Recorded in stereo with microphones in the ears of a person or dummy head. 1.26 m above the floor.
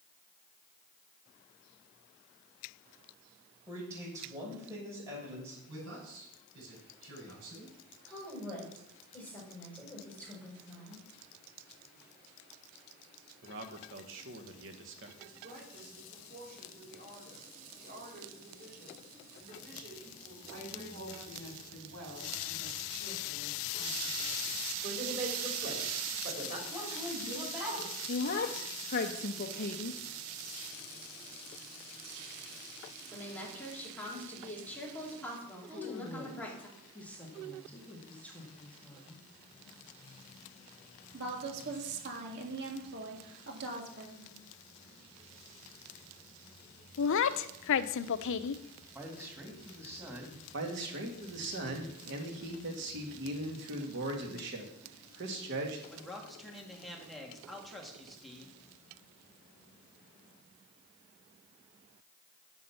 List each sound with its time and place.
3.7 s a man speaking: 20° right (ahead or behind), 7 m
5.7 s a man speaking: 85° right, 7.5 m
8.0 s a woman speaking: 5° left (ahead or behind), 5.5 m
13.4 s a man speaking: 65° right (ahead or behind), 1.6 m
15.2 s a woman speaking: 55° right (ahead or behind), 6 m
20.5 s a woman speaking: 75° right (ahead or behind), 6.5 m
24.8 s a man speaking: 45° right (ahead or behind), 4.5 m
26.7 s a woman speaking: 20° right (ahead or behind), 7.5 m
28.1 s a woman speaking: 45° left (ahead or behind), 1.0 m
33.1 s a woman speaking: 5° left (ahead or behind), 4 m
35.7 s a woman speaking: centre (ahead or behind), 2 m
41.1 s a woman speaking: 65° right (ahead or behind), 3 m
47.0 s a woman speaking: 60° left (ahead or behind), 0.7 m
49.0 s a man speaking: 15° right (ahead or behind), 2 m
50.5 s a man speaking: 65° right (ahead or behind), 2 m
55.9 s a man speaking: centre (ahead or behind), 3 m